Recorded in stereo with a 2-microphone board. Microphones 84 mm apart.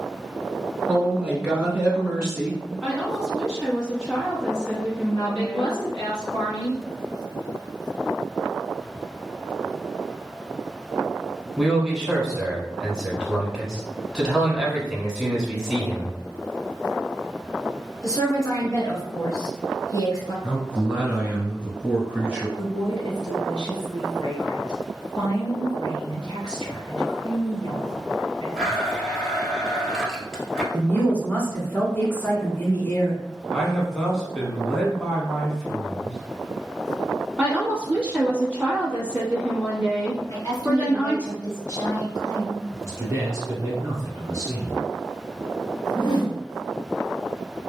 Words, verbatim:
Oh, may God have mercy. I almost wish I was a child, I said to him. How big was it? Asked Barney. We will be sure, sir, answered Telemachus, to tell him everything as soon as we see him. The servants are in bed, of course, he explained. How glad I am of the poor creature. The wood is deliciously fragrant, fine grained texture, and creamy yellow. The mules must have felt the excitement in the air. I have thus been led by my friends. I almost wished I was a child, I said to him one day. I for then I took this giant coin. Mr. Ness could make nothing of the scene.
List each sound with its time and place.
0.9 s a woman speaking: 25° right (ahead or behind), 1.2 m
2.8 s a woman speaking: 10° left (ahead or behind), 1.4 m
5.2 s a woman speaking: 50° left (ahead or behind), 1.7 m
11.6 s a man speaking: 5° right (ahead or behind), 1.3 m
18.0 s a woman speaking: 35° left (ahead or behind), 1.7 m
20.4 s a man speaking: 15° right (ahead or behind), 1.9 m
22.6 s a woman speaking: 60° left (ahead or behind), 1.9 m
28.6 s a blender: 5° left (ahead or behind), 1.2 m
30.7 s a woman speaking: 20° left (ahead or behind), 1.1 m
33.5 s a man speaking: centre (ahead or behind), 1.3 m
37.4 s a woman speaking: 15° right (ahead or behind), 1.2 m
40.3 s a woman speaking: 40° left (ahead or behind), 2.0 m
42.8 s a man speaking: 40° right (ahead or behind), 1.3 m
46.0 s a whoosh: 65° left (ahead or behind), 1.9 m